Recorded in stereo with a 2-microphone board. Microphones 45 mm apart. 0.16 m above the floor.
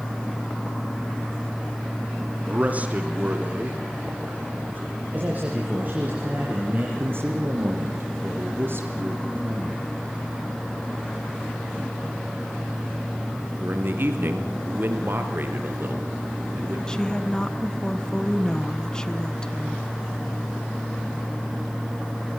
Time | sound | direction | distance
2.5 | a man speaking | 35° right (ahead or behind) | 3.5 m
5.1 | a man speaking | 40° right (ahead or behind) | 5 m
7.0 | a man speaking | 60° right (ahead or behind) | 4 m
13.6 | a man speaking | 55° right (ahead or behind) | 3.5 m
16.9 | a woman speaking | 15° left (ahead or behind) | 1.4 m